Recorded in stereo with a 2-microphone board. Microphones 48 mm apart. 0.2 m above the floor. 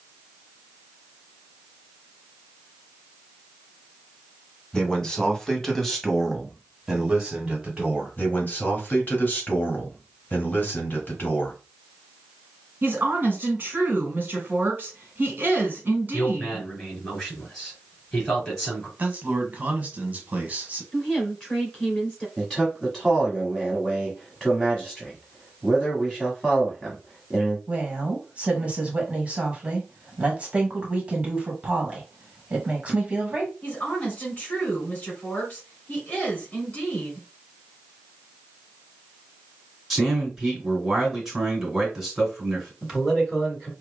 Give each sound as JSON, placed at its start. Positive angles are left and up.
{"t": 4.7, "sound": "a man speaking", "side_deg": 20, "distance_m": 1.3}
{"t": 8.2, "sound": "a man speaking", "side_deg": 35, "distance_m": 1.8}
{"t": 12.8, "sound": "a woman speaking", "side_deg": -40, "distance_m": 1.7}
{"t": 16.1, "sound": "a man speaking", "side_deg": 15, "distance_m": 2.5}
{"t": 19.0, "sound": "a man speaking", "side_deg": -30, "distance_m": 1.2}
{"t": 20.9, "sound": "a woman speaking", "side_deg": 15, "distance_m": 2.5}
{"t": 22.4, "sound": "a man speaking", "side_deg": 10, "distance_m": 1.3}
{"t": 27.7, "sound": "a woman speaking", "side_deg": -25, "distance_m": 1.4}
{"t": 33.6, "sound": "a woman speaking", "side_deg": 25, "distance_m": 2.5}
{"t": 39.9, "sound": "a man speaking", "side_deg": -5, "distance_m": 2.0}
{"t": 42.8, "sound": "a man speaking", "side_deg": 0, "distance_m": 1.3}